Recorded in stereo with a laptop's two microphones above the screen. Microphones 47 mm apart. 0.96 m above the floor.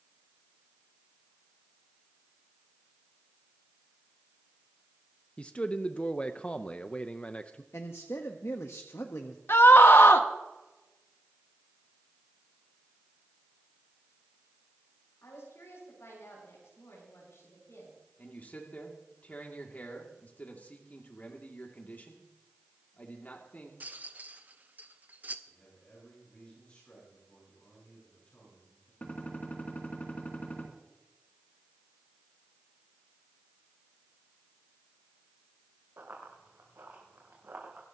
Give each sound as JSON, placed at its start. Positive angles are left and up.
{"t": 5.4, "sound": "a man speaking", "side_deg": 25, "distance_m": 0.5}
{"t": 7.7, "sound": "a man speaking", "side_deg": 70, "distance_m": 1.0}
{"t": 9.5, "sound": "a scream", "side_deg": 60, "distance_m": 0.9}
{"t": 15.2, "sound": "a woman speaking", "side_deg": 75, "distance_m": 7.5}
{"t": 18.2, "sound": "a man speaking", "side_deg": 35, "distance_m": 2.0}
{"t": 23.8, "sound": "a rattle", "side_deg": -40, "distance_m": 0.8}
{"t": 25.5, "sound": "a man speaking", "side_deg": 30, "distance_m": 9.0}
{"t": 29.0, "sound": "a gunshot", "side_deg": 40, "distance_m": 2.0}
{"t": 36.0, "sound": "running footsteps", "side_deg": -65, "distance_m": 4.5}